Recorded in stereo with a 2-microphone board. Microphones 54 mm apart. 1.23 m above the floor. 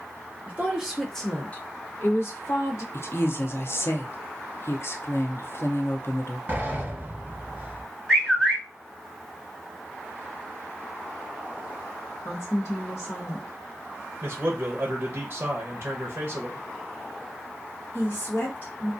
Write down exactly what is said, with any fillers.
I thought of Switzerland. It was far... D- it is as I said, he exclaimed, flinging open the door. Constantine was silent. Miss Woodville uttered a deep sigh and turned her face away. He swept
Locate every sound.
0.5 s a woman speaking: 30° right (ahead or behind), 0.6 m; by 2.8 s 65° left (ahead or behind), 1.1 m
2.9 s a woman speaking: 50° left (ahead or behind), 0.5 m
6.5 s a sliding door: 35° right (ahead or behind), 0.7 m
8.1 s a bird: centre (ahead or behind), 1.2 m
12.2 s a woman speaking: 70° left (ahead or behind), 0.7 m
14.2 s a man speaking: 40° right (ahead or behind), 0.6 m
17.9 s a woman speaking: 45° left (ahead or behind), 1.2 m